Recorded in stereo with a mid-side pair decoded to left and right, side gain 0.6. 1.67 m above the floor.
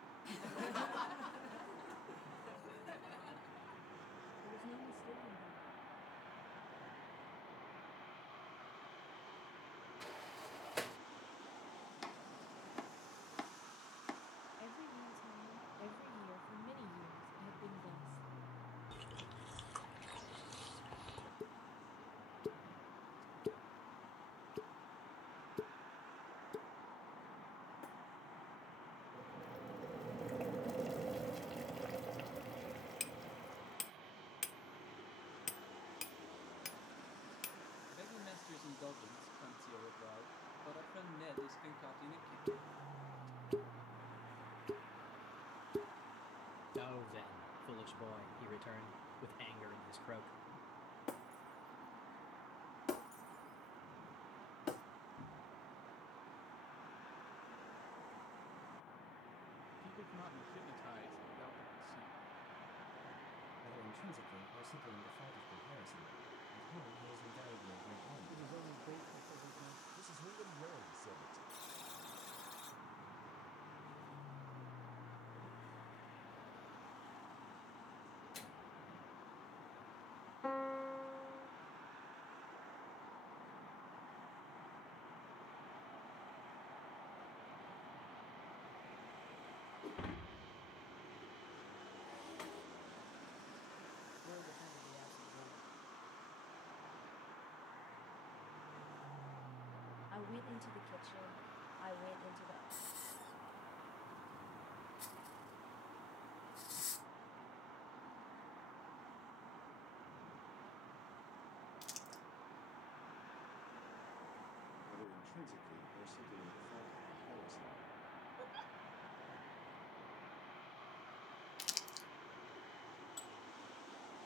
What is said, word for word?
There's no mistake. Every year time, every year for many years, it had been thus. Begging master's indulgence, Francia replied, but our friend Ned is concocting a cake. Oh then, foolish boy, he returned, with anger in his croak. People cannot be hypnotized without the conceit. Whether intrinsically or simply in default of comparison, with whom he is invariably a great one. It is only grateful for his name. This is William Rowe, Silbert. Will defended the absent brother. I went into the kitchen. I went into the... Whether intrinsically or simply in default of comparison.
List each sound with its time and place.
0.2 s laughter: 35° left, 0.5 m; by 3.8 s 20° left, 2.5 m
4.4 s a woman speaking: 50° left, 1.3 m
10.0 s a sliding door: straight ahead, 0.5 m
12.0 s chopping: 15° left, 1.2 m
14.6 s a woman speaking: 60° left, 1.3 m
18.9 s chewing: straight ahead, 1.0 m
21.4 s a pop: 30° left, 0.5 m
27.8 s breaking glass: 60° left, 2.5 m
29.1 s boiling: 20° right, 1.0 m
33.0 s hammering: 30° left, 1.0 m
37.9 s a man speaking: 40° left, 1.7 m
41.4 s a pop: 10° right, 0.8 m
46.8 s a man speaking: 45° left, 1.0 m
51.1 s breaking glass: 50° left, 2.5 m
55.2 s a cupboard door: 55° left, 2.5 m
59.8 s a man speaking: 30° left, 0.8 m
63.6 s a man speaking: 10° left, 1.8 m
68.3 s a man speaking: 70° right, 0.6 m
70.0 s a man speaking: 40° right, 0.9 m
71.5 s a buzzer: 65° left, 3 m
78.3 s a microwave: 45° left, 2.0 m
80.4 s a piano: 25° left, 1.1 m
89.8 s breaking glass: 45° left, 2.5 m
94.2 s a man speaking: 65° left, 2 m
100.1 s a woman speaking: 40° left, 1.5 m
102.7 s a hiss: 65° left, 3 m
111.8 s crumpling: 30° left, 1.8 m
114.9 s a man speaking: 40° left, 2 m
118.4 s a giggle: 50° right, 0.8 m
121.6 s crumpling: 40° left, 0.8 m
123.2 s dishes clattering: 30° left, 2.5 m